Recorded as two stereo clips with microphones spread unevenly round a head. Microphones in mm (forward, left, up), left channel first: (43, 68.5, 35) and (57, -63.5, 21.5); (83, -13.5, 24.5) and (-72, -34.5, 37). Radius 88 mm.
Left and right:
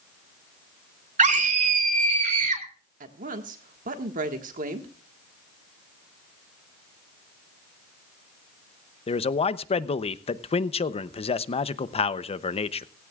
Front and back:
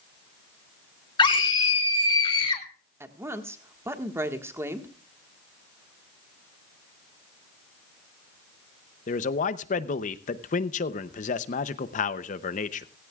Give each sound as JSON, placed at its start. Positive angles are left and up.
{"t": 1.2, "sound": "a scream", "azimuth_deg": -55, "distance_m": 3.0}
{"t": 3.0, "sound": "a woman speaking", "azimuth_deg": -95, "distance_m": 1.5}
{"t": 9.1, "sound": "a man speaking", "azimuth_deg": 50, "distance_m": 0.7}